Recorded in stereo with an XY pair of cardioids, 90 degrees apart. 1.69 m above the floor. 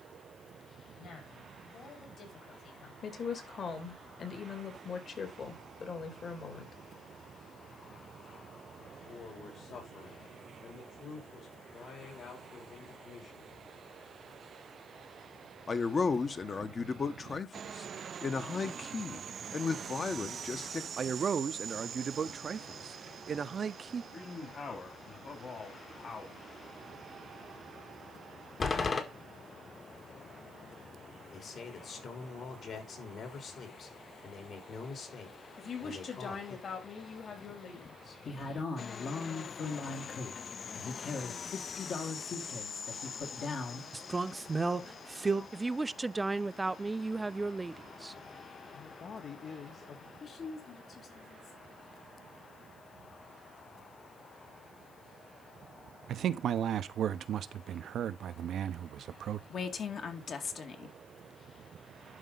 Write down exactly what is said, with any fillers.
Now, what are the difficulty now? Mitty was calm and even looked more cheerful, but only for a moment. The poor were suffering, and the truth was crying out for vindication. I arose and argued about trifles, in a high key, and with violent gesticulation. I arose and argued about trifles, in a high key. Supreme power, and above all, power. They say that Stonewall Jackson never sleeps, and they make no mistake. If you wish to dine without me, you have your leave. He had on a long, fur-lined coat, and he carried a fifty dollar suitcase that he put down. A strong smell filled. If you wish to dine without me, you have your ladies. Your body is a... Machines need two sentences. I think my last words must have been heard by the man who was approaching. Waiting on destiny.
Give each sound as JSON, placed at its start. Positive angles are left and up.
{"t": 1.0, "sound": "a woman speaking", "azimuth_deg": 65, "distance_m": 5.5}
{"t": 3.0, "sound": "a woman speaking", "azimuth_deg": 60, "distance_m": 3.0}
{"t": 8.8, "sound": "a man speaking", "azimuth_deg": 65, "distance_m": 4.0}
{"t": 15.7, "sound": "a man speaking", "azimuth_deg": 45, "distance_m": 1.2}
{"t": 21.0, "sound": "a man speaking", "azimuth_deg": -45, "distance_m": 0.8}
{"t": 24.1, "sound": "a man speaking", "azimuth_deg": 50, "distance_m": 2.5}
{"t": 28.6, "sound": "a door slam", "azimuth_deg": 50, "distance_m": 1.8}
{"t": 31.3, "sound": "a man speaking", "azimuth_deg": 65, "distance_m": 4.0}
{"t": 35.6, "sound": "a woman speaking", "azimuth_deg": 60, "distance_m": 3.5}
{"t": 38.2, "sound": "a man speaking", "azimuth_deg": 65, "distance_m": 2.0}
{"t": 43.9, "sound": "a man speaking", "azimuth_deg": -20, "distance_m": 0.9}
{"t": 45.5, "sound": "a woman speaking", "azimuth_deg": -15, "distance_m": 0.5}
{"t": 48.7, "sound": "a man speaking", "azimuth_deg": 65, "distance_m": 1.4}
{"t": 50.1, "sound": "a woman speaking", "azimuth_deg": 55, "distance_m": 4.0}
{"t": 56.1, "sound": "a man speaking", "azimuth_deg": -65, "distance_m": 0.8}
{"t": 59.5, "sound": "a woman speaking", "azimuth_deg": 60, "distance_m": 2.0}